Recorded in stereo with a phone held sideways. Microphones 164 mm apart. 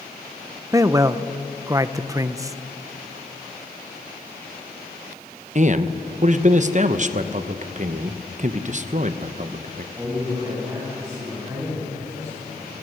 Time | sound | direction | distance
0.7 | a man speaking | 20° right (ahead or behind) | 0.7 m
5.5 | a man speaking | 45° right (ahead or behind) | 1.0 m
9.9 | a man speaking | 20° right (ahead or behind) | 8 m